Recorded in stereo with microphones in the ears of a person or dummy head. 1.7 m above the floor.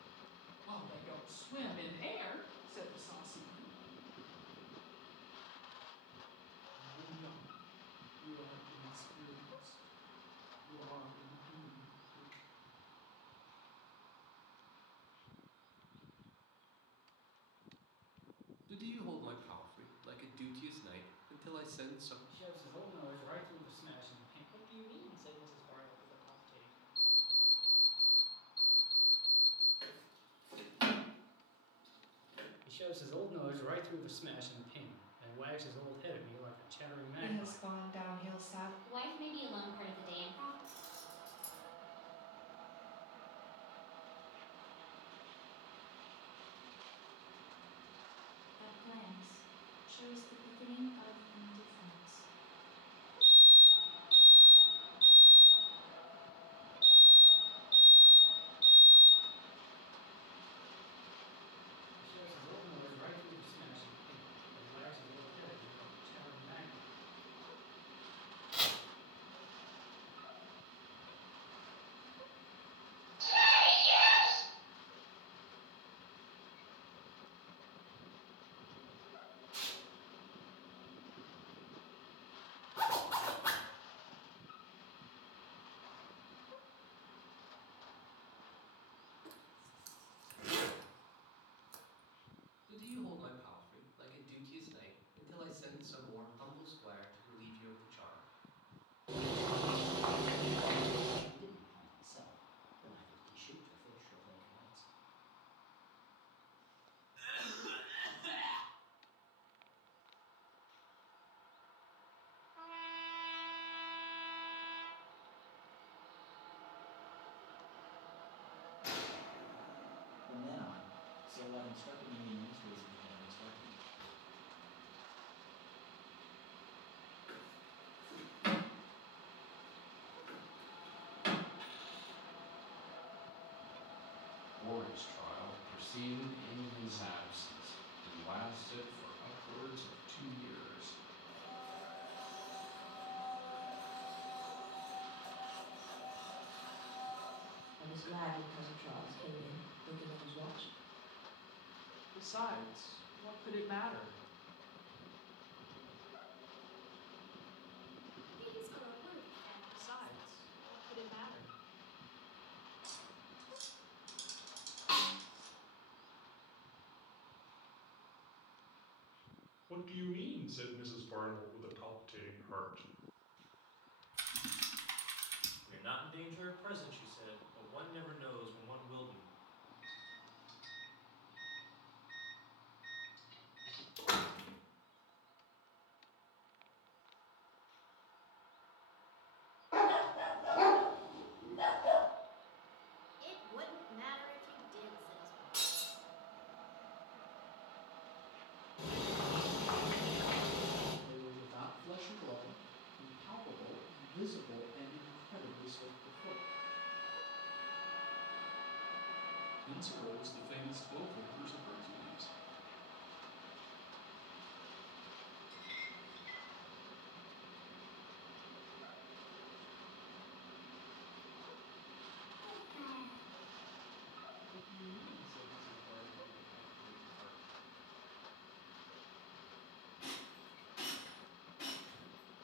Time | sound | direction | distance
0.6 | a woman speaking | 60° left (ahead or behind) | 1.9 m
6.8 | a woman speaking | 70° right (ahead or behind) | 2 m
12.3 | a finger snap | 45° left (ahead or behind) | 1.7 m
18.7 | a man speaking | 45° right (ahead or behind) | 0.6 m
22.3 | a man speaking | 30° left (ahead or behind) | 1.4 m
24.5 | a man speaking | 35° left (ahead or behind) | 1.0 m
26.9 | an alarm clock | 5° right (ahead or behind) | 1.8 m
29.8 | a drawer | 20° right (ahead or behind) | 1.0 m
32.7 | a man speaking | 65° right (ahead or behind) | 0.9 m
37.2 | a woman speaking | 35° left (ahead or behind) | 1.1 m
38.9 | a woman speaking | 35° left (ahead or behind) | 1.6 m
40.6 | keys jangling | 40° left (ahead or behind) | 1.7 m
48.6 | a woman speaking | 40° left (ahead or behind) | 0.9 m
53.2 | a fire alarm | 75° left (ahead or behind) | 1.4 m
62.0 | a man speaking | 25° right (ahead or behind) | 2 m
68.5 | chopping | centre (ahead or behind) | 0.7 m
73.2 | a scream | 55° right (ahead or behind) | 1.1 m
79.5 | tearing paper | 30° right (ahead or behind) | 1.9 m
82.8 | a zipper | 15° left (ahead or behind) | 0.6 m
89.2 | a zipper | 70° right (ahead or behind) | 0.6 m
92.7 | a man speaking | 60° right (ahead or behind) | 1.8 m
99.1 | boiling | 25° right (ahead or behind) | 0.5 m
101.3 | a man speaking | 50° right (ahead or behind) | 1.4 m
107.2 | a cough | 85° right | 1.5 m
112.6 | a trumpet | 10° right (ahead or behind) | 0.5 m
118.8 | a gunshot | 50° left (ahead or behind) | 0.5 m
120.3 | a man speaking | 30° right (ahead or behind) | 1.3 m
124.0 | a drawer | 45° left (ahead or behind) | 1.5 m
127.3 | a drawer | 40° right (ahead or behind) | 1.2 m
131.6 | a dropped coin | 35° right (ahead or behind) | 1.5 m
134.6 | a man speaking | 40° left (ahead or behind) | 1.6 m
141.3 | a blender | 30° left (ahead or behind) | 1.2 m
147.8 | a woman speaking | 25° right (ahead or behind) | 0.6 m
152.2 | a woman speaking | 65° left (ahead or behind) | 0.7 m
158.3 | a woman speaking | 85° right | 1.3 m
159.7 | a woman speaking | 85° left | 0.6 m
162.8 | tapping | 85° right | 1.4 m
164.9 | a snare drum | 45° left (ahead or behind) | 1.0 m
169.7 | a man speaking | 5° left (ahead or behind) | 1.4 m
174.1 | typing on a keyboard | 15° right (ahead or behind) | 0.5 m
175.7 | a man speaking | 35° right (ahead or behind) | 2.5 m
179.7 | a microwave | 10° left (ahead or behind) | 0.5 m
184.0 | a splash | 55° left (ahead or behind) | 1.1 m
189.7 | a dog barking | 25° left (ahead or behind) | 1.9 m
193.2 | a woman speaking | 45° right (ahead or behind) | 0.7 m
195.5 | breaking glass | 15° right (ahead or behind) | 1.7 m
198.8 | boiling | 70° left (ahead or behind) | 1.0 m
201.1 | a man speaking | 40° right (ahead or behind) | 1.5 m
206.1 | a violin | 60° right (ahead or behind) | 2 m
209.7 | a man speaking | 50° right (ahead or behind) | 1.9 m
215.5 | a clink | 35° left (ahead or behind) | 1.5 m
222.4 | a child speaking | 60° left (ahead or behind) | 1.4 m
224.5 | a man speaking | 65° left (ahead or behind) | 1.5 m
230.0 | a rattle | 50° left (ahead or behind) | 1.8 m